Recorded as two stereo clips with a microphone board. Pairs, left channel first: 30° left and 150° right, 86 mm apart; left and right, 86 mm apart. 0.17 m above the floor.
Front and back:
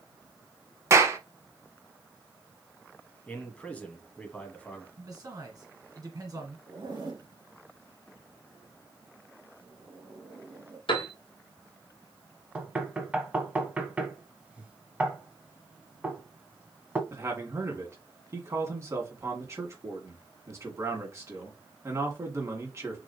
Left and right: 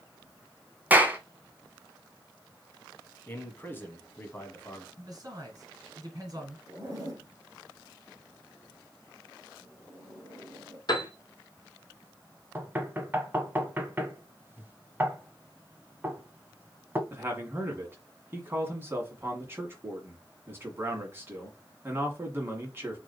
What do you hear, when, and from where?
0.9 s a clap: 140° right, 0.9 m
3.3 s a man speaking: 85° left, 1.0 m
5.0 s a man speaking: 110° right, 2.5 m
6.7 s a zipper: 125° right, 1.5 m
10.9 s a piano: 50° left, 1.4 m
12.6 s knocking: 100° right, 0.9 m
17.1 s a man speaking: 130° right, 1.7 m